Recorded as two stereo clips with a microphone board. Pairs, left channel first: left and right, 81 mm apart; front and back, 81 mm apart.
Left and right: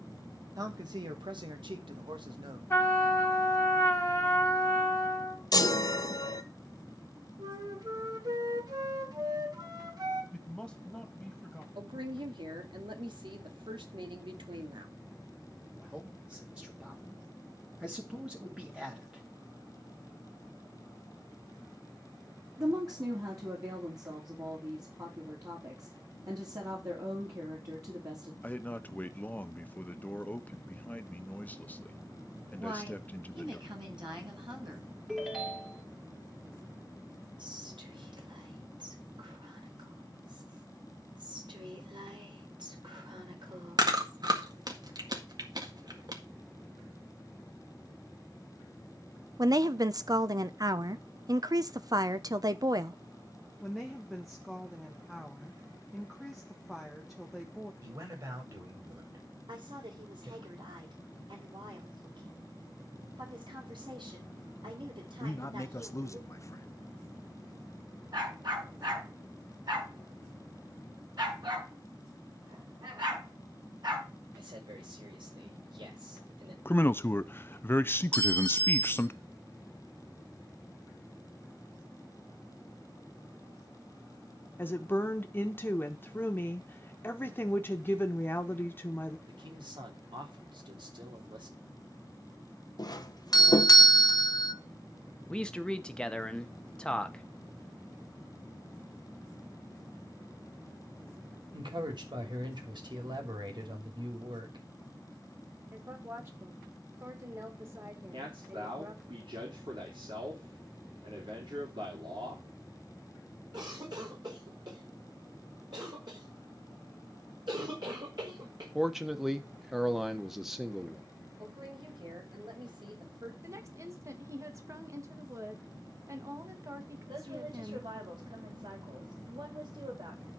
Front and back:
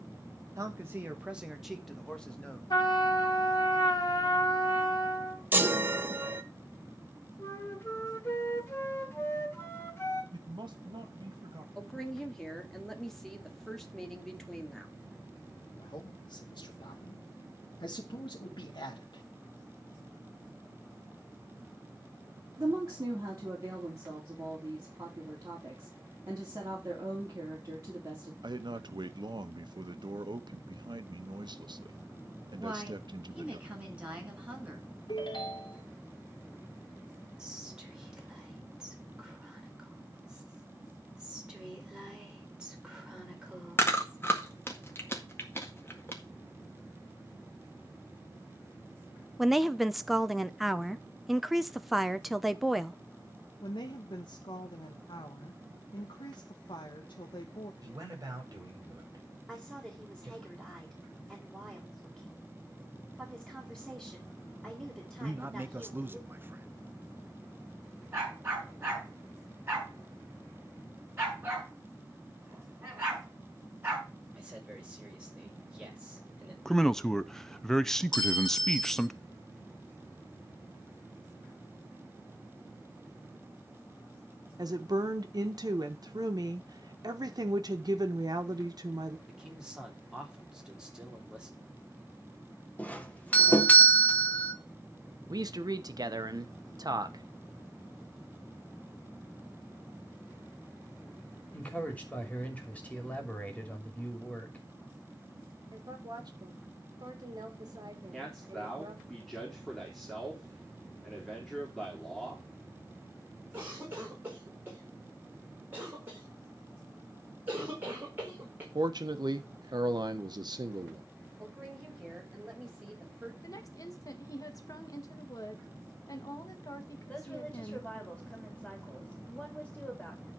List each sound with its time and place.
0.6 s a man speaking: 130° right, 1.2 m; by 2.6 s 75° right, 1.7 m
2.7 s a trumpet: 25° left, 2.5 m
5.5 s a chime: 120° left, 0.8 m
7.4 s a flute: 60° right, 2.5 m
10.3 s a man speaking: 175° left, 1.6 m
11.8 s a woman speaking: 85° right, 2.0 m
15.7 s a man speaking: 10° right, 2 m
22.6 s a woman speaking: 130° right, 3 m
28.4 s a man speaking: 160° left, 0.9 m
32.6 s a woman speaking: 110° right, 7 m
35.1 s a ringtone: straight ahead, 2.5 m
37.4 s whispering: 105° right, 5 m
43.8 s chewing: 60° right, 1.8 m
49.4 s a woman speaking: 95° right, 0.8 m
53.6 s a woman speaking: straight ahead, 1.3 m
57.8 s a man speaking: 135° right, 5.5 m
59.5 s a woman speaking: 95° right, 3.5 m
65.2 s a man speaking: 125° left, 0.8 m
68.1 s a dog barking: 120° right, 6.5 m
74.3 s a man speaking: 105° right, 5.5 m
76.7 s a man speaking: 80° left, 0.6 m
78.1 s a clink: 15° left, 1.8 m
84.6 s a woman speaking: 150° left, 1.2 m
89.3 s a man speaking: 100° right, 3 m
92.8 s a doorbell: 70° left, 1.1 m
95.3 s a man speaking: 165° left, 1.0 m
101.5 s a man speaking: 70° right, 3 m
105.7 s a woman speaking: 145° right, 2.5 m
108.1 s a man speaking: 90° right, 3.5 m
113.5 s a cough: 115° right, 4.5 m
118.8 s a man speaking: 175° right, 1.2 m
121.4 s a woman speaking: 115° right, 5 m
123.4 s a woman speaking: 40° right, 1.9 m
127.1 s a woman speaking: 80° right, 3 m